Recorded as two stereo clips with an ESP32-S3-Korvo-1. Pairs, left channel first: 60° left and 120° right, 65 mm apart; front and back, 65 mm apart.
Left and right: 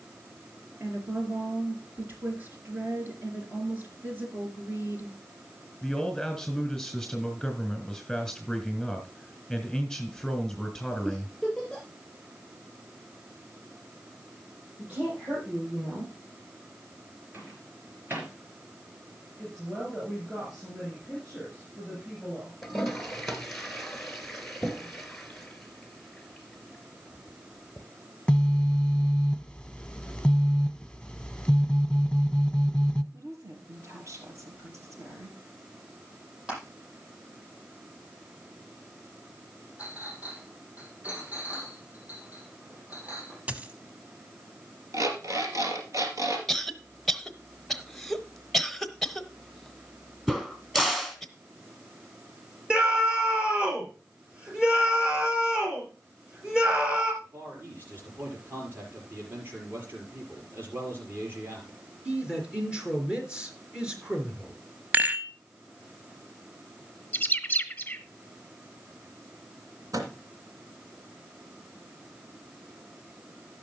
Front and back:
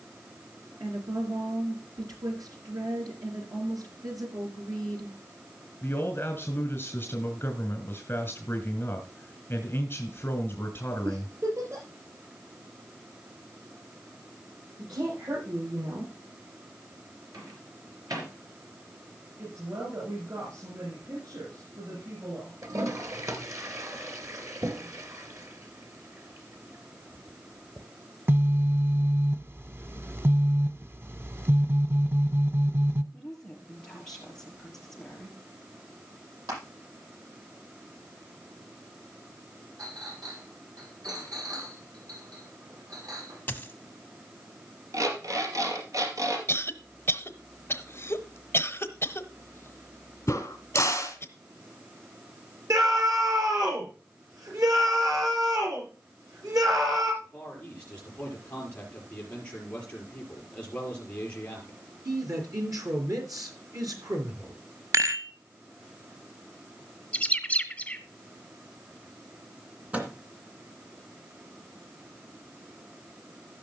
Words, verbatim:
And above all, betwixt dread and an almost physical greed. The old absolutist system of government was fast breaking up, and ancient thrones were tottering. It can't hurt you, you know. It's well that we've got so many pictures for the people at home. What is it in Top Shots of Princess Mary? Contact of the adventuring Western people, as well as of the Asiatic. He that intromits is criminal.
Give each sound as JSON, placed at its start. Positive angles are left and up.
{"t": 0.8, "sound": "a woman speaking", "azimuth_deg": -175, "distance_m": 4.0}
{"t": 5.8, "sound": "a man speaking", "azimuth_deg": -20, "distance_m": 1.8}
{"t": 11.1, "sound": "a giggle", "azimuth_deg": 140, "distance_m": 8.0}
{"t": 14.8, "sound": "a woman speaking", "azimuth_deg": 165, "distance_m": 8.0}
{"t": 17.3, "sound": "a microwave", "azimuth_deg": -175, "distance_m": 4.0}
{"t": 19.4, "sound": "a woman speaking", "azimuth_deg": 155, "distance_m": 5.5}
{"t": 22.6, "sound": "a toilet flushing", "azimuth_deg": 145, "distance_m": 1.7}
{"t": 28.3, "sound": "a phone buzzing", "azimuth_deg": 135, "distance_m": 0.7}
{"t": 33.1, "sound": "a woman speaking", "azimuth_deg": -80, "distance_m": 6.0}
{"t": 36.5, "sound": "crushing", "azimuth_deg": 165, "distance_m": 9.5}
{"t": 39.8, "sound": "a clink", "azimuth_deg": 170, "distance_m": 8.0}
{"t": 43.5, "sound": "a dropped coin", "azimuth_deg": -55, "distance_m": 0.9}
{"t": 44.9, "sound": "an alarm clock", "azimuth_deg": -150, "distance_m": 2.5}
{"t": 46.5, "sound": "a cough", "azimuth_deg": -25, "distance_m": 1.1}
{"t": 50.3, "sound": "a crack", "azimuth_deg": -35, "distance_m": 3.0}
{"t": 52.7, "sound": "a scream", "azimuth_deg": 170, "distance_m": 5.0}
{"t": 57.2, "sound": "a man speaking", "azimuth_deg": -70, "distance_m": 5.0}
{"t": 62.0, "sound": "a man speaking", "azimuth_deg": 165, "distance_m": 3.5}
{"t": 64.9, "sound": "a rattle", "azimuth_deg": -175, "distance_m": 0.8}
{"t": 67.1, "sound": "a bird", "azimuth_deg": 45, "distance_m": 1.0}
{"t": 69.9, "sound": "a microwave", "azimuth_deg": -115, "distance_m": 2.5}